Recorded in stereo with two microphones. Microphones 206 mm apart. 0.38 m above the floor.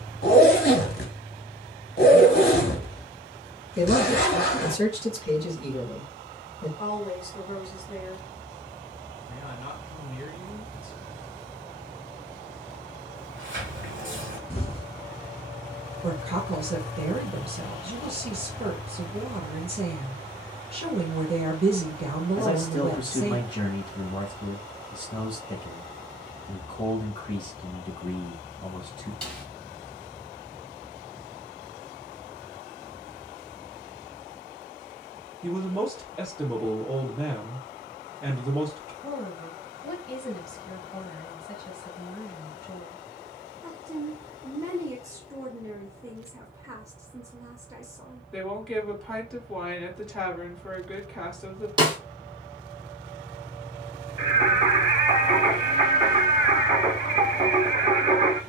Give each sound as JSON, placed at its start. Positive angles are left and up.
{"t": 0.2, "sound": "a zipper", "side_deg": 50, "distance_m": 0.9}
{"t": 3.8, "sound": "a man speaking", "side_deg": 30, "distance_m": 1.7}
{"t": 6.8, "sound": "a woman speaking", "side_deg": 30, "distance_m": 1.8}
{"t": 9.3, "sound": "a man speaking", "side_deg": -5, "distance_m": 1.4}
{"t": 13.2, "sound": "a sliding door", "side_deg": -65, "distance_m": 1.1}
{"t": 14.5, "sound": "an explosion", "side_deg": 30, "distance_m": 0.7}
{"t": 16.0, "sound": "a woman speaking", "side_deg": -30, "distance_m": 1.3}
{"t": 22.4, "sound": "a man speaking", "side_deg": 20, "distance_m": 1.4}
{"t": 29.2, "sound": "a snare drum", "side_deg": 5, "distance_m": 1.6}
{"t": 35.4, "sound": "a man speaking", "side_deg": -15, "distance_m": 1.7}
{"t": 39.0, "sound": "a woman speaking", "side_deg": 20, "distance_m": 1.8}
{"t": 43.6, "sound": "a woman speaking", "side_deg": -15, "distance_m": 0.8}
{"t": 48.3, "sound": "a woman speaking", "side_deg": 0, "distance_m": 1.3}
{"t": 51.8, "sound": "a snare drum", "side_deg": -20, "distance_m": 1.1}
{"t": 54.2, "sound": "singing", "side_deg": -15, "distance_m": 1.4}